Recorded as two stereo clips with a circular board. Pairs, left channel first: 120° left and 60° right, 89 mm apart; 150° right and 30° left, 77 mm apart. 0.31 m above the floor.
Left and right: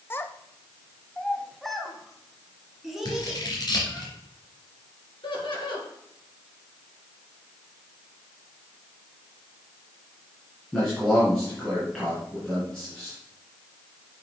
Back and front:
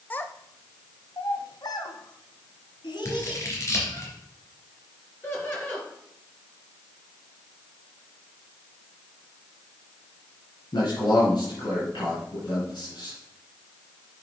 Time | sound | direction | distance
0.1 | a child speaking | 160° left | 0.8 m
3.0 | scissors | 160° left | 3 m
5.2 | laughter | 150° left | 4.5 m
10.7 | a man speaking | 155° right | 3.5 m